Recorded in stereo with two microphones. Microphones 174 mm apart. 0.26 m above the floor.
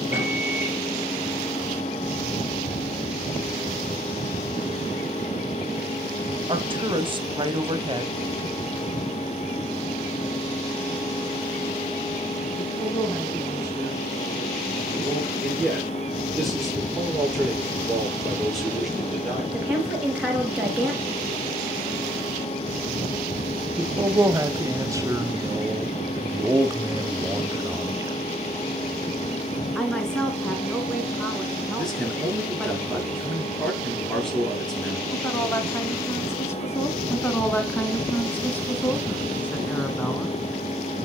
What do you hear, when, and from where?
0.1 s a microwave: 15° right (ahead or behind), 3.5 m
6.5 s a woman speaking: 30° right (ahead or behind), 1.2 m
12.6 s a man speaking: 15° left (ahead or behind), 2 m
15.4 s a man speaking: centre (ahead or behind), 6 m
19.5 s a woman speaking: 10° right (ahead or behind), 4.5 m
23.8 s a man speaking: 20° right (ahead or behind), 0.9 m
29.8 s a woman speaking: 5° left (ahead or behind), 2.5 m
31.8 s a man speaking: 5° left (ahead or behind), 5 m
35.1 s a woman speaking: 15° left (ahead or behind), 2.5 m
37.1 s a woman speaking: 10° left (ahead or behind), 2.5 m